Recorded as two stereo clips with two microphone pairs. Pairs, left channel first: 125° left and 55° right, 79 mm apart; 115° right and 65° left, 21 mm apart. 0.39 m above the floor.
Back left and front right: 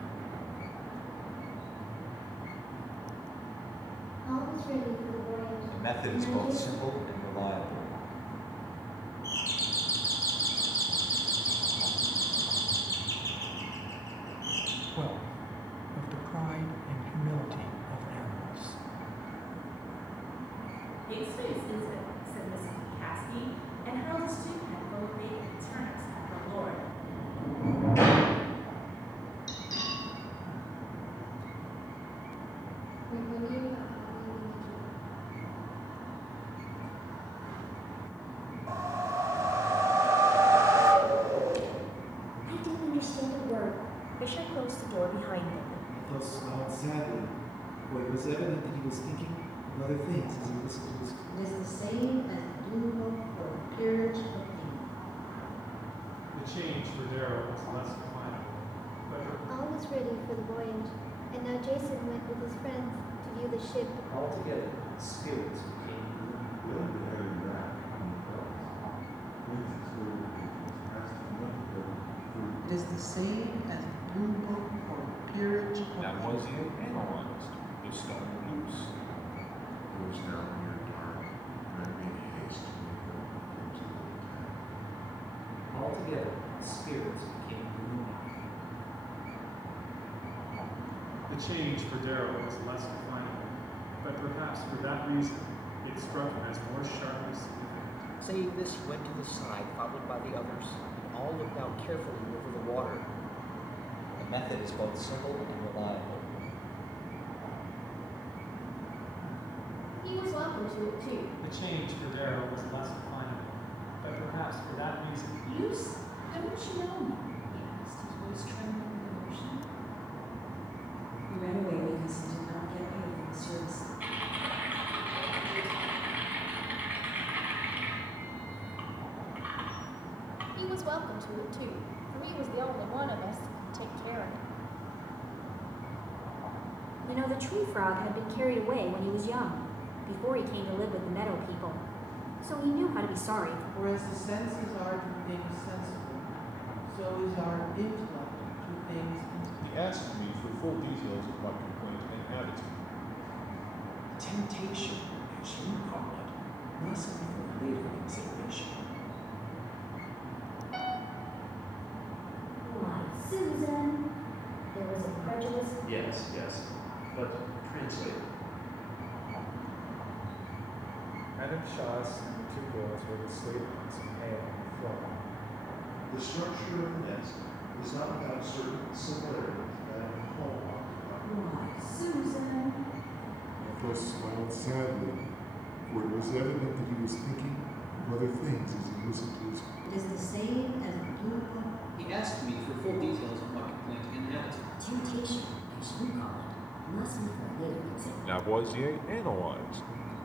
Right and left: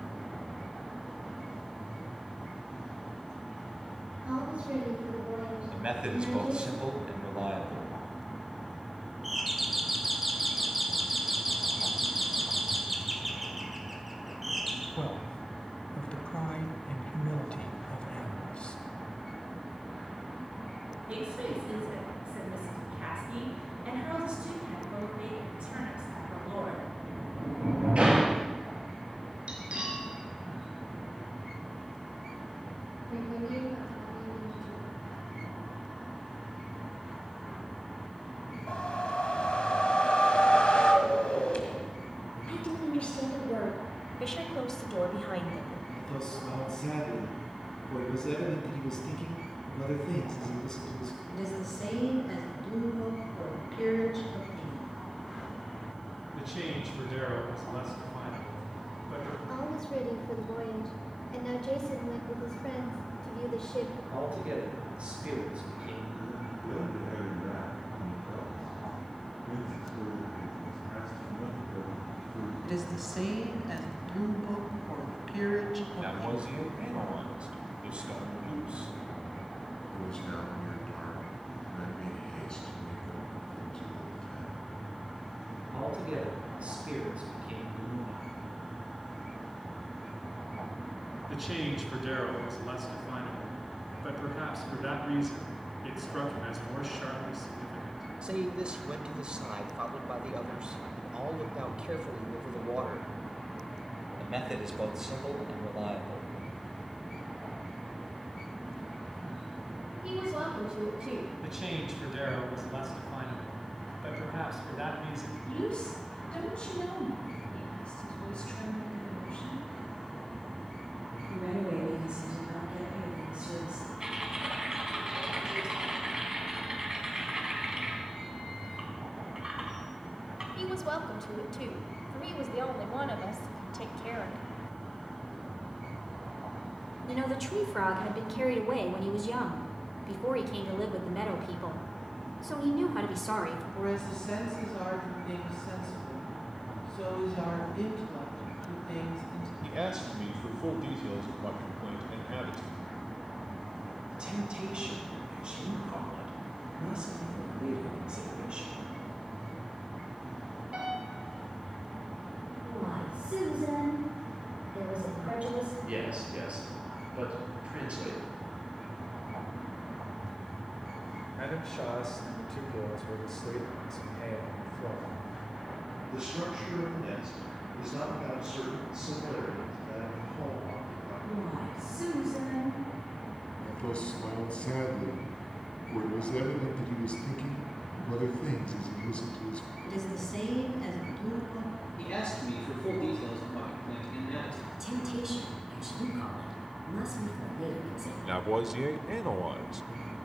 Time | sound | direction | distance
4.2 | a woman speaking | 55° left | 8 m
5.7 | a man speaking | 90° left | 2 m
9.2 | a doorbell | 140° left | 2 m
15.0 | a man speaking | 125° right | 1.6 m
21.1 | a woman speaking | 60° left | 6.5 m
26.9 | a sliding door | 75° left | 9 m
29.5 | cutlery clinking | 90° left | 4 m
33.1 | a woman speaking | 145° left | 8.5 m
38.7 | a whoosh | 100° right | 2.0 m
42.5 | a woman speaking | 110° right | 6.5 m
44.2 | a woman speaking | 175° left | 1.9 m
45.9 | a man speaking | 175° right | 4 m
51.3 | a woman speaking | 160° left | 8 m
56.3 | a man speaking | straight ahead | 3 m
59.5 | a woman speaking | 150° right | 1.5 m
64.1 | a man speaking | 75° left | 6.5 m
66.6 | a man speaking | 150° left | 5.5 m
72.6 | a woman speaking | 20° right | 2.5 m
76.0 | a man speaking | 55° left | 2.5 m
79.9 | a man speaking | 165° right | 5.5 m
85.7 | a man speaking | 65° left | 3.5 m
91.3 | a man speaking | 20° right | 4 m
98.2 | a man speaking | 60° left | 1.6 m
104.2 | a man speaking | 125° left | 2.5 m
110.0 | a woman speaking | 105° left | 9.5 m
111.4 | a man speaking | 135° left | 2.5 m
115.5 | a woman speaking | 125° right | 3.5 m
121.3 | a woman speaking | 45° left | 6.5 m
124.0 | typing on a keyboard | 15° left | 3 m
130.6 | a woman speaking | 45° right | 1.8 m
137.1 | a woman speaking | 30° right | 1.3 m
143.7 | a woman speaking | straight behind | 7 m
149.6 | a man speaking | 110° left | 1.3 m
154.1 | a woman speaking | 30° left | 7.5 m
160.7 | a piano | 40° left | 4 m
162.6 | a woman speaking | 55° left | 9.5 m
165.9 | a man speaking | 65° left | 6.5 m
171.4 | a man speaking | 65° right | 1.6 m
176.1 | a man speaking | 115° left | 7 m
181.2 | a woman speaking | 135° left | 8 m
183.6 | a man speaking | 110° right | 3 m
189.8 | a woman speaking | 175° left | 4.5 m
192.0 | a man speaking | 140° right | 6 m
194.7 | a woman speaking | 135° left | 4.5 m
198.2 | a man speaking | 100° left | 0.8 m